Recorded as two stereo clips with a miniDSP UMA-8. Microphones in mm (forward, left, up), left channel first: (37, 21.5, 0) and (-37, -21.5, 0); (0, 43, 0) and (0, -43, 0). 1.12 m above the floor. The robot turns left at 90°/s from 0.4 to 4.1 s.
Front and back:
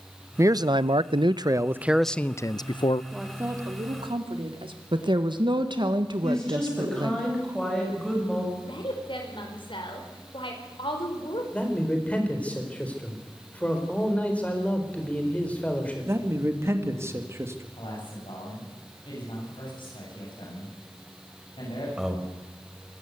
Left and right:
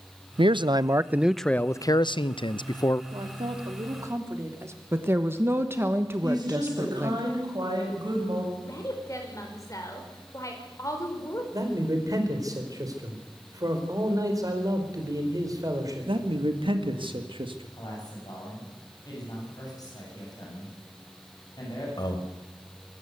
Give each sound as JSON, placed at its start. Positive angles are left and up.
{"t": 0.4, "sound": "a man speaking", "azimuth_deg": -95, "distance_m": 0.5}
{"t": 3.1, "sound": "a woman speaking", "azimuth_deg": -60, "distance_m": 2.5}
{"t": 4.9, "sound": "a woman speaking", "azimuth_deg": -150, "distance_m": 1.3}
{"t": 6.2, "sound": "a woman speaking", "azimuth_deg": -50, "distance_m": 7.0}
{"t": 8.5, "sound": "a woman speaking", "azimuth_deg": 40, "distance_m": 5.0}
{"t": 11.5, "sound": "a man speaking", "azimuth_deg": -45, "distance_m": 4.0}
{"t": 16.1, "sound": "a man speaking", "azimuth_deg": -90, "distance_m": 1.9}
{"t": 17.8, "sound": "a man speaking", "azimuth_deg": 50, "distance_m": 9.0}
{"t": 22.0, "sound": "a man speaking", "azimuth_deg": 125, "distance_m": 4.5}